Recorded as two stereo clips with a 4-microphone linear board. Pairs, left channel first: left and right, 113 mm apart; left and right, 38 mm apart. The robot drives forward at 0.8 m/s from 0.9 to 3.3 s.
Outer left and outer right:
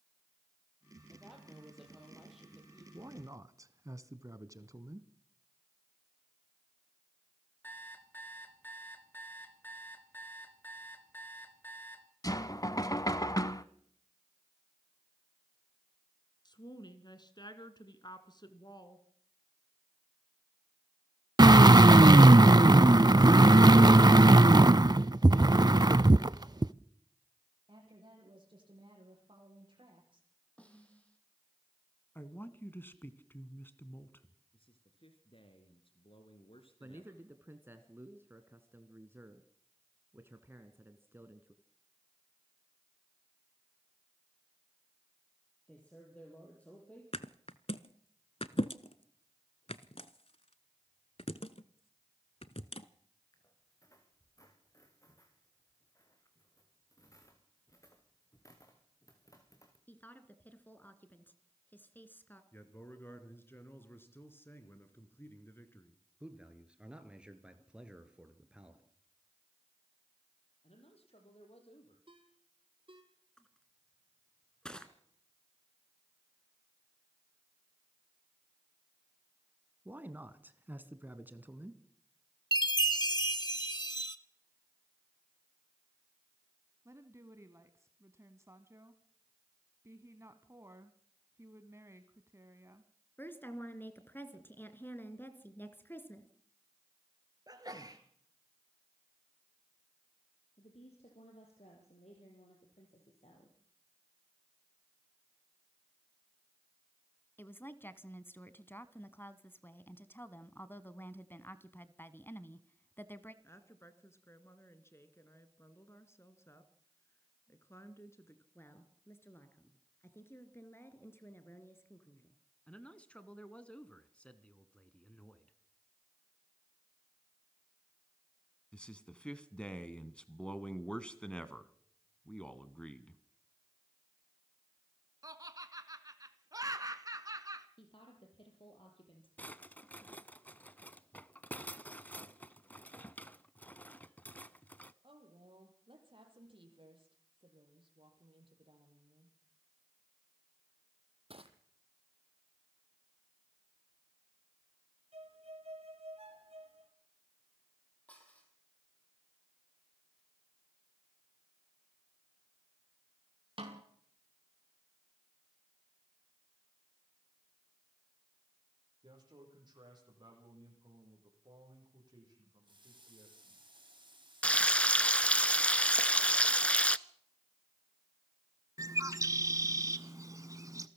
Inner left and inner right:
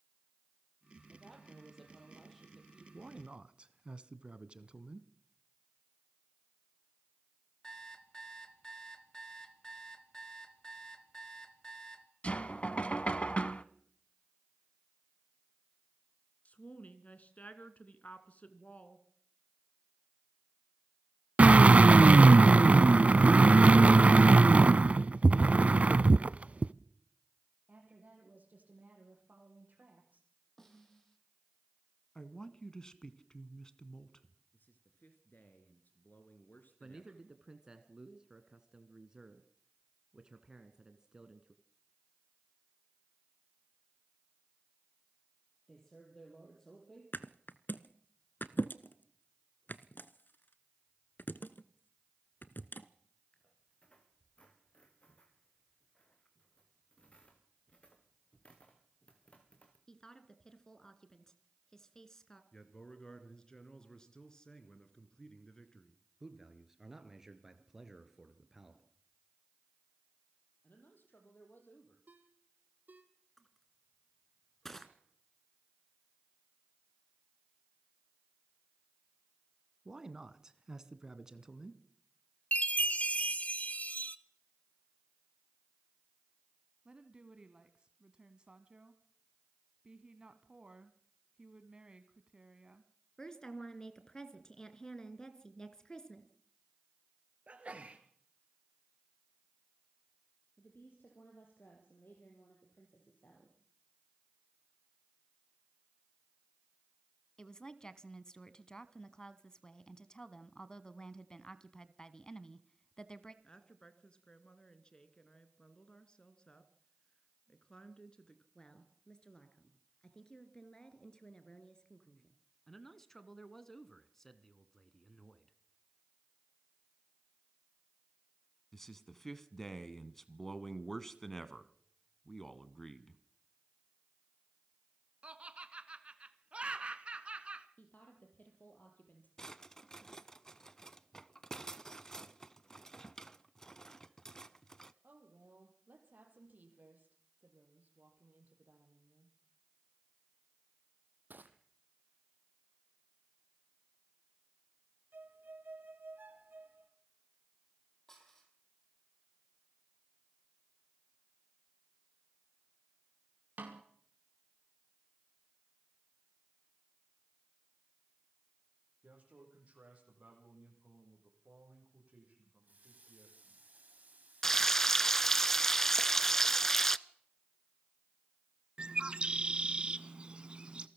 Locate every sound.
1.1 s a woman speaking: 5° right (ahead or behind), 6.5 m
2.9 s a man speaking: 25° right (ahead or behind), 1.4 m; by 5.1 s 30° right (ahead or behind), 1.3 m
7.6 s an alarm clock: 15° left (ahead or behind), 1.8 m
12.2 s knocking: 35° left (ahead or behind), 0.8 m
16.4 s a woman speaking: 40° left (ahead or behind), 2 m
21.4 s a drill: 40° right (ahead or behind), 0.5 m
27.7 s a woman speaking: 50° right (ahead or behind), 9.5 m
30.6 s a snare drum: 10° left (ahead or behind), 3.5 m
32.1 s a man speaking: 20° left (ahead or behind), 1.5 m
34.5 s a man speaking: 55° left (ahead or behind), 2.5 m
36.8 s a man speaking: 20° right (ahead or behind), 1.6 m
45.7 s a man speaking: 15° left (ahead or behind), 5 m
47.1 s a thud: 65° left (ahead or behind), 0.9 m
53.3 s a squeak: 30° left (ahead or behind), 4 m
59.9 s a woman speaking: 15° left (ahead or behind), 2.5 m
62.5 s a man speaking: 20° left (ahead or behind), 3 m
66.2 s a man speaking: 10° right (ahead or behind), 3 m
70.6 s a man speaking: 65° left (ahead or behind), 5.5 m
72.1 s a ringtone: 55° right (ahead or behind), 3.5 m
73.4 s crushing: 10° left (ahead or behind), 1.9 m
79.8 s a man speaking: 20° right (ahead or behind), 1.6 m
82.5 s a chime: 40° left (ahead or behind), 1.0 m
86.8 s a woman speaking: 25° right (ahead or behind), 1.2 m
93.2 s a woman speaking: 20° left (ahead or behind), 2.5 m
97.5 s a sneeze: 35° right (ahead or behind), 3.5 m
100.6 s a woman speaking: 75° left (ahead or behind), 4.5 m
107.4 s a woman speaking: 20° left (ahead or behind), 1.1 m
113.4 s a woman speaking: 25° left (ahead or behind), 2 m
118.5 s a woman speaking: 20° left (ahead or behind), 2.5 m
122.7 s a man speaking: 10° left (ahead or behind), 1.6 m
128.7 s a man speaking: 10° left (ahead or behind), 1.2 m
135.2 s laughter: 35° right (ahead or behind), 1.9 m
137.8 s a woman speaking: 50° left (ahead or behind), 4.5 m
139.4 s a drawer: 15° left (ahead or behind), 0.6 m
145.0 s a woman speaking: 50° right (ahead or behind), 5.5 m
151.3 s crushing: 60° right (ahead or behind), 2 m
155.1 s a violin: 70° right (ahead or behind), 2.5 m
158.1 s dishes clattering: 10° left (ahead or behind), 4.5 m
163.6 s a snare drum: 55° right (ahead or behind), 4 m
169.0 s a man speaking: 40° right (ahead or behind), 8.5 m
172.6 s a running tap: 45° right (ahead or behind), 4.5 m
174.4 s frying: 10° left (ahead or behind), 0.5 m
178.8 s a bird: 30° right (ahead or behind), 0.9 m